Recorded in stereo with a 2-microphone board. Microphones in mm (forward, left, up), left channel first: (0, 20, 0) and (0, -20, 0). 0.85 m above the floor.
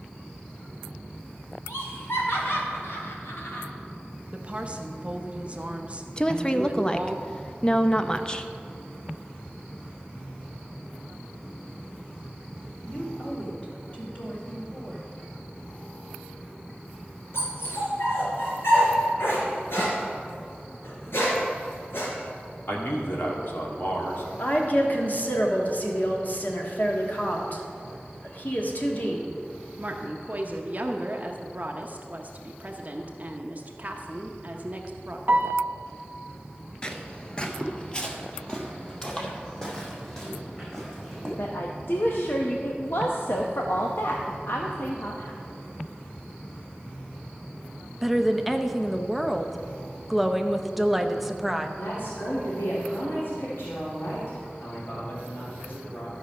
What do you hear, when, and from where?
1.7 s laughter: 80° left, 2.5 m; by 3.7 s 65° left (ahead or behind), 1.8 m
4.3 s a woman speaking: 30° right (ahead or behind), 0.8 m
6.2 s a woman speaking: 20° left (ahead or behind), 0.5 m
12.8 s a woman speaking: 30° left (ahead or behind), 2 m
17.3 s a dog barking: 65° left (ahead or behind), 4 m
22.7 s a man speaking: 55° left (ahead or behind), 1.9 m
24.4 s a woman speaking: 45° left (ahead or behind), 1.5 m
29.8 s a woman speaking: 40° right (ahead or behind), 0.7 m
35.3 s a piano: 50° right (ahead or behind), 0.8 m
36.8 s footsteps: 20° left (ahead or behind), 0.8 m; by 41.3 s 15° left (ahead or behind), 3.5 m
41.4 s a woman speaking: 60° left (ahead or behind), 0.8 m
48.0 s a woman speaking: 5° right (ahead or behind), 0.7 m
51.8 s a woman speaking: 75° left (ahead or behind), 2.5 m
54.6 s a man speaking: 55° left (ahead or behind), 3.5 m